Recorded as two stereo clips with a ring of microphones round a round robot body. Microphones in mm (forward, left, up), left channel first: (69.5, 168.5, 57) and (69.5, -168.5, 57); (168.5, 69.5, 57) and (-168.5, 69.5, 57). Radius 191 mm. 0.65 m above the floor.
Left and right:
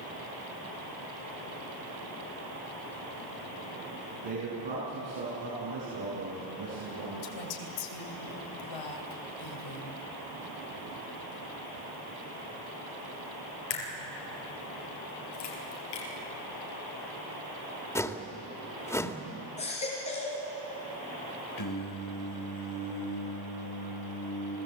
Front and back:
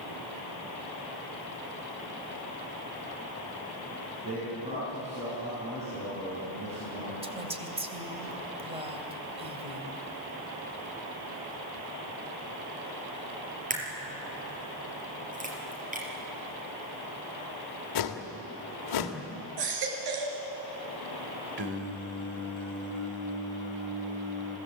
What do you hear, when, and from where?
4.2 s a man speaking: 105° right, 7.5 m
7.2 s a woman speaking: 105° left, 3 m
13.7 s a crack: 115° left, 5 m
17.9 s a whoosh: 10° left, 1.9 m
19.6 s a baby crying: 165° left, 3.5 m
21.6 s singing: 125° left, 3 m